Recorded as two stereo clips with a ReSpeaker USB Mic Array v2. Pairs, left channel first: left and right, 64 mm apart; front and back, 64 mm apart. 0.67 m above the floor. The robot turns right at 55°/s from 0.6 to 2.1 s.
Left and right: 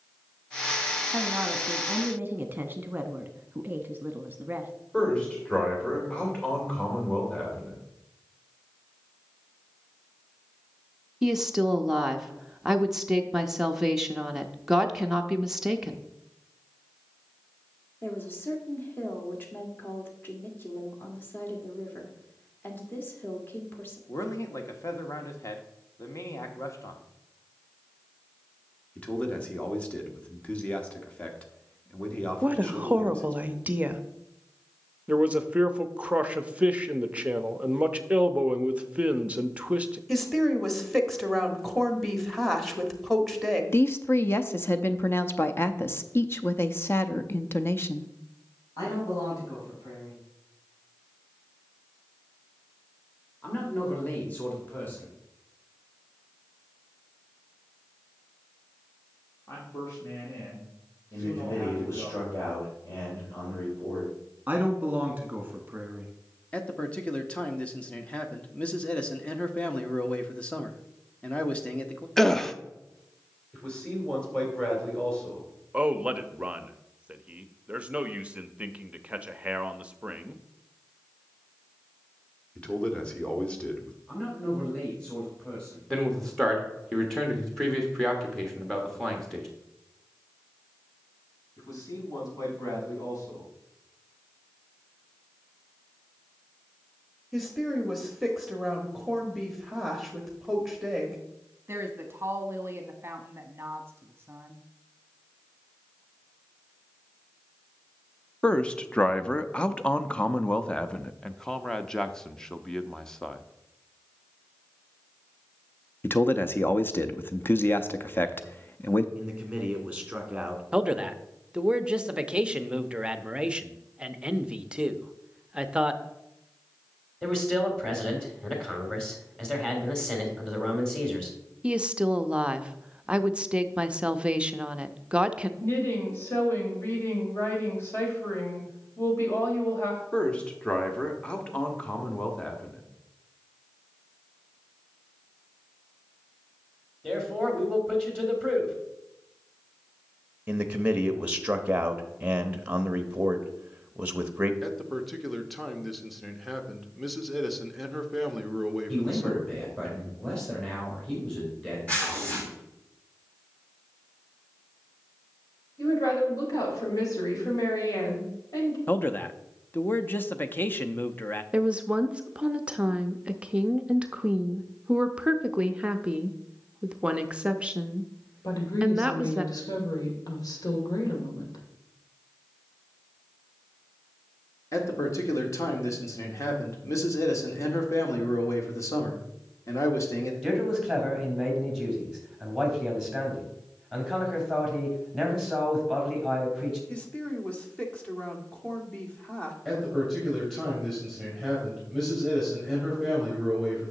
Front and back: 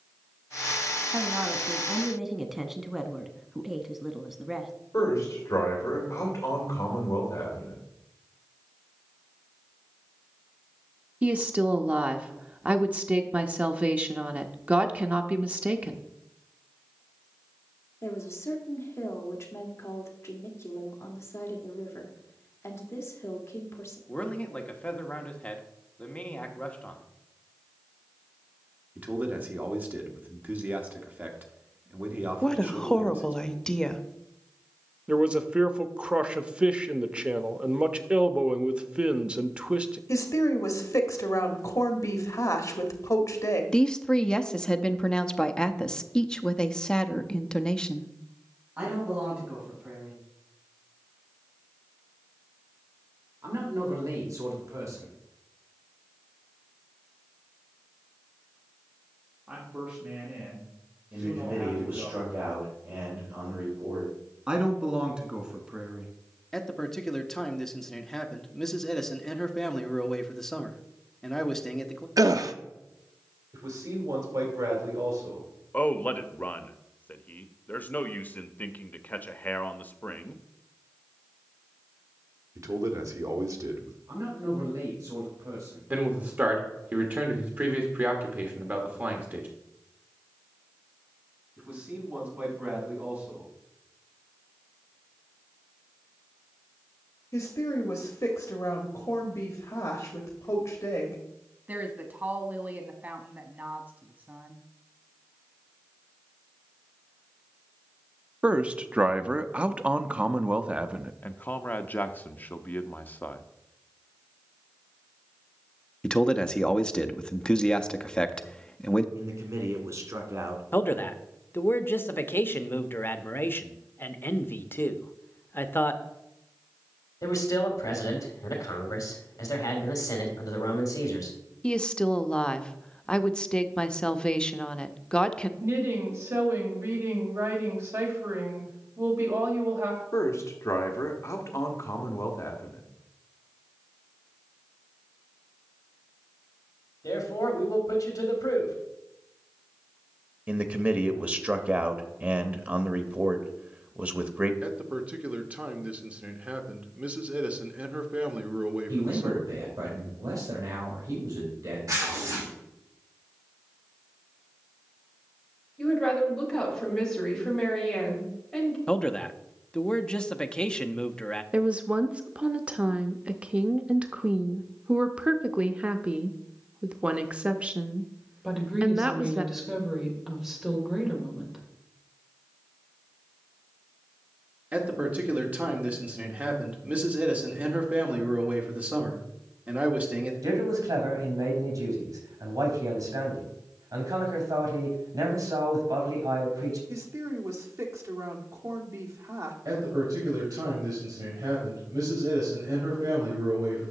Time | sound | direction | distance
1.1 | a woman speaking | 155° right | 1.0 m
4.9 | a man speaking | 20° left | 2.5 m
11.2 | a woman speaking | 165° right | 0.6 m
18.0 | a woman speaking | 35° left | 1.7 m
24.1 | a man speaking | 65° left | 1.2 m
28.9 | a man speaking | 145° left | 1.4 m
32.4 | a woman speaking | 65° right | 0.6 m
35.1 | a man speaking | 130° right | 0.6 m
40.1 | a woman speaking | 5° left | 1.4 m
43.7 | a woman speaking | 70° left | 0.6 m
48.8 | a man speaking | 115° left | 4 m
53.4 | a man speaking | 150° left | 2 m
59.5 | a man speaking | 120° left | 2 m
61.1 | a man speaking | 125° left | 3.5 m
64.5 | a man speaking | 120° right | 1.2 m
66.5 | a man speaking | 75° left | 0.8 m
72.2 | a gasp | 175° left | 0.5 m
73.5 | a man speaking | 165° left | 3 m
75.7 | a man speaking | 35° right | 0.7 m
82.5 | a man speaking | 160° left | 1.6 m
84.1 | a man speaking | 165° left | 4 m
85.9 | a man speaking | 170° left | 1.2 m
91.6 | a man speaking | 115° left | 4.5 m
97.3 | a woman speaking | straight ahead | 1.4 m
101.7 | a woman speaking | 130° right | 0.9 m
108.4 | a man speaking | 140° left | 0.5 m
111.2 | a man speaking | 20° left | 0.6 m
116.0 | a man speaking | 70° left | 0.6 m
119.2 | a man speaking | 165° right | 2 m
120.7 | a man speaking | 25° right | 0.6 m
127.2 | a man speaking | 10° left | 2.5 m
131.6 | a woman speaking | 50° right | 0.5 m
135.6 | a woman speaking | 140° left | 2.5 m
140.1 | a man speaking | 20° left | 1.2 m
147.0 | a man speaking | 10° left | 2.5 m
150.5 | a man speaking | 140° right | 0.8 m
154.6 | a man speaking | straight behind | 0.9 m
158.9 | a man speaking | 170° left | 3.5 m
161.9 | tearing paper | 160° left | 4.5 m
165.8 | a woman speaking | 80° left | 3.5 m
168.9 | a man speaking | 65° left | 0.6 m
171.5 | a woman speaking | 140° right | 0.6 m
178.4 | a woman speaking | 100° left | 2.5 m
184.7 | a man speaking | 120° left | 1.8 m
190.4 | a man speaking | straight behind | 3 m
196.9 | a woman speaking | 155° left | 1.7 m
199.7 | a man speaking | 175° left | 3 m